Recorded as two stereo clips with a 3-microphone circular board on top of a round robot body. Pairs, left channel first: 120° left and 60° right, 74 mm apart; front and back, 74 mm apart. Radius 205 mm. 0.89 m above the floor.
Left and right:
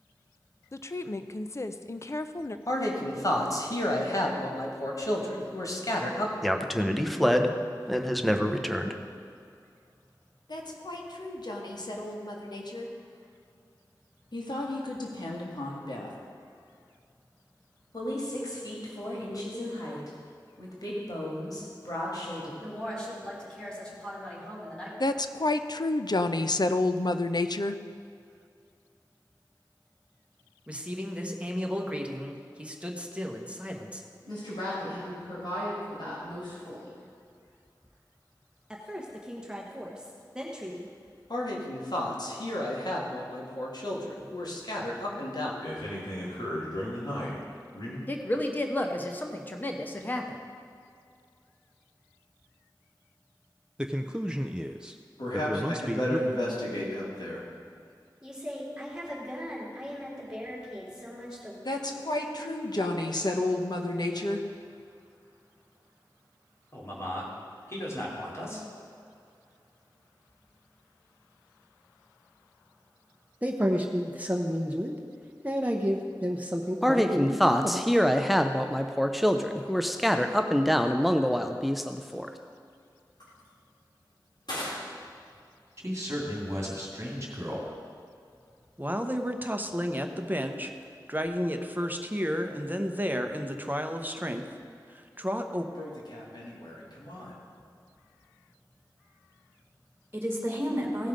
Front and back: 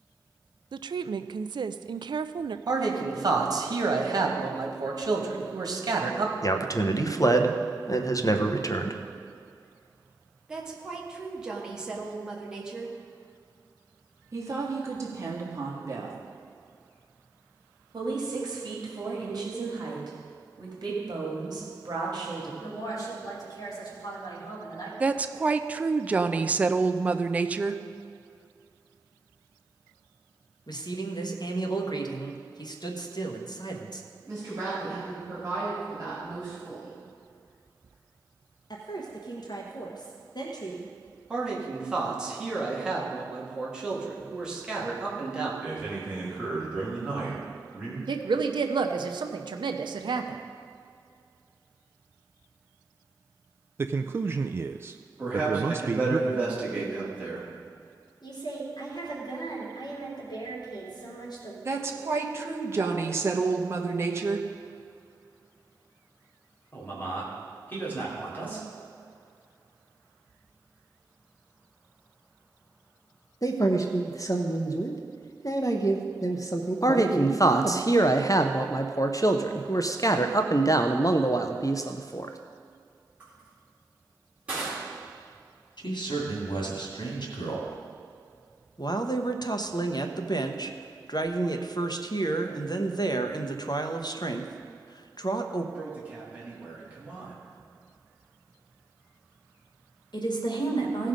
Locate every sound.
0.7 s a woman speaking: 170° left, 0.5 m
2.7 s a man speaking: 155° left, 2.0 m
6.4 s a man speaking: 30° left, 1.0 m
10.5 s a woman speaking: 100° left, 1.6 m
14.3 s a woman speaking: 130° left, 1.9 m
17.9 s a woman speaking: 145° left, 2.5 m
22.6 s a woman speaking: 40° left, 4 m
25.0 s a woman speaking: 110° left, 0.6 m
30.7 s a man speaking: 15° left, 1.4 m
34.2 s a woman speaking: 120° left, 4.5 m
38.7 s a woman speaking: 20° left, 1.2 m
41.3 s a man speaking: 100° left, 2.5 m
45.6 s a man speaking: 100° left, 2 m
48.1 s a woman speaking: 175° right, 0.9 m
53.8 s a man speaking: 135° right, 0.6 m
55.2 s a man speaking: 110° left, 3 m
58.2 s a woman speaking: 20° left, 3 m
61.6 s a woman speaking: 130° left, 1.4 m
66.7 s a man speaking: 65° left, 2.5 m
73.4 s a man speaking: 5° left, 1.0 m
76.8 s a man speaking: 30° left, 0.6 m
83.2 s crushing: 105° left, 4.5 m
85.8 s a man speaking: 5° right, 2.5 m
88.8 s a woman speaking: 5° left, 1.0 m
95.8 s a man speaking: 110° left, 3 m
100.1 s a woman speaking: straight ahead, 2 m